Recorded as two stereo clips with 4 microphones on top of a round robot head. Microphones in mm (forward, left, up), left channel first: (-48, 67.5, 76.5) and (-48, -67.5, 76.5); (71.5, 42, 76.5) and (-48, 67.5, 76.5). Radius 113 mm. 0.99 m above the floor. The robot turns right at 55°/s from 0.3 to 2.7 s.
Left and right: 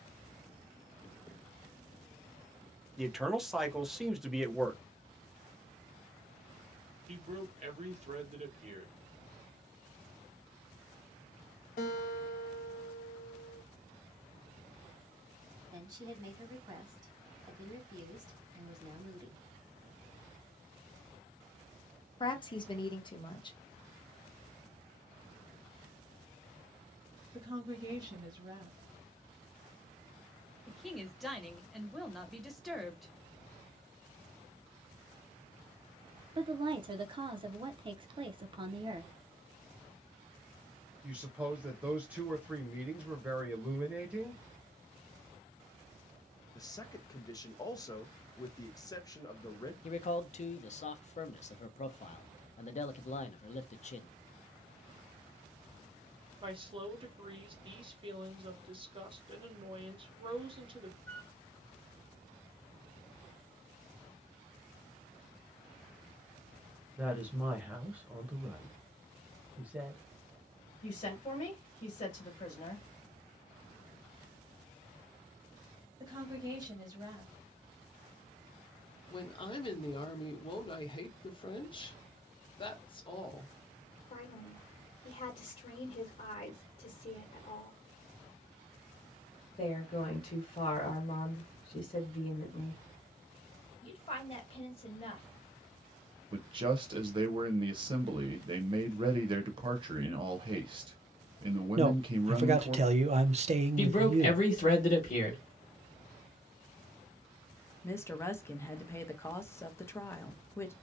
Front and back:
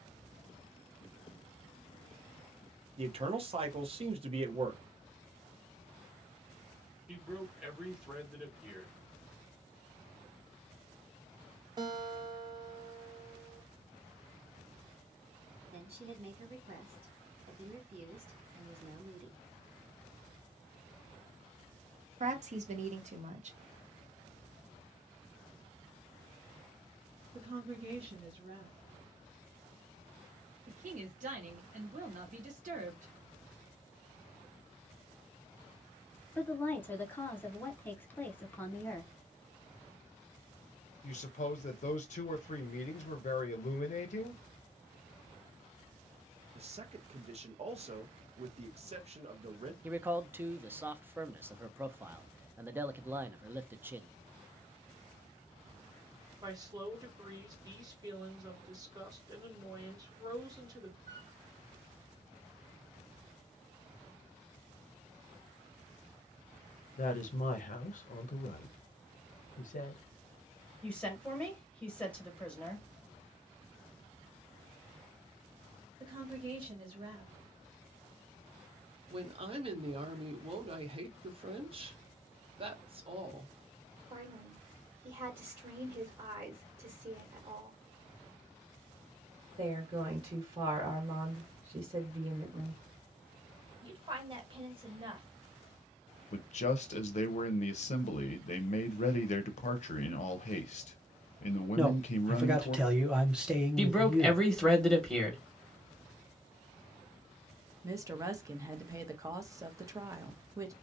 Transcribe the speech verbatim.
The eternal cycle seems to be at work. He broke every thread that appeared. Then she had made her request, had been refused, and was now moody. Perhaps he's been eating too much. The congregation is wrapped. The king is dining and will not be disturbed. But the lights are the cause of what takes place upon the earth. You suppose that those two or three meetings were very illuminating? The second condition also, with the exception of the rent... He recalled, too, the soft firmness of her profile and the delicate line of her lifted chin. By slow degrees, these feelings of disgust and annoyance rose into the... That is my house on the right, he said. You sent for me? He said to the prisoner. The congregation is wrapped. When I'm in the army, won't I hate the French? That's all. Finally, he had to strain his eyes to see it at all. They are going too far, Armand, she said vehemently. You'd find that penance enough. But just as they were in the assembly, they made ready their departure in all haste. And the women no, came running. I forgot to tell you, I'm staying He with broke you. Every thread that appeared. Mister Ruskin had to pay the costs of the trial, which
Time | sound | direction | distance
3.0 | a man speaking | 175° right | 0.6 m
7.1 | a man speaking | 110° right | 1.1 m
11.8 | a guitar | 110° left | 0.5 m
15.7 | a woman speaking | 150° right | 1.4 m
22.2 | a woman speaking | 145° left | 0.8 m
27.3 | a woman speaking | 150° right | 1.5 m
30.7 | a woman speaking | straight behind | 1.0 m
36.4 | a woman speaking | 75° right | 0.5 m
41.0 | a man speaking | 10° right | 0.5 m
46.5 | a man speaking | 150° left | 0.6 m
49.8 | a man speaking | 95° left | 0.6 m
56.4 | a woman speaking | 135° right | 1.2 m
61.1 | a flute | 170° left | 1.0 m
67.0 | a woman speaking | 10° right | 0.5 m
70.8 | a woman speaking | 65° left | 1.1 m
76.0 | a woman speaking | 150° right | 1.5 m
79.1 | a woman speaking | 135° left | 1.0 m
84.1 | a woman speaking | 125° left | 1.1 m
89.6 | a woman speaking | 130° left | 1.2 m
93.8 | a woman speaking | 130° left | 1.4 m
96.3 | a man speaking | 35° right | 0.5 m
101.8 | a man speaking | 110° right | 0.5 m
103.8 | a man speaking | 70° left | 1.0 m
107.8 | a woman speaking | 140° left | 0.7 m